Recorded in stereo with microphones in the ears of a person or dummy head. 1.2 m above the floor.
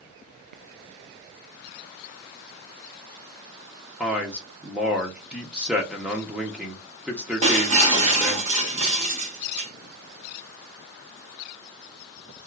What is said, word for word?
Eyes, large, deep-set, and unblinking, fixed their gaze on the man.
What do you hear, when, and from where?
4.0 s a man speaking: 5° right (ahead or behind), 0.6 m
7.4 s breaking glass: 40° right (ahead or behind), 1.8 m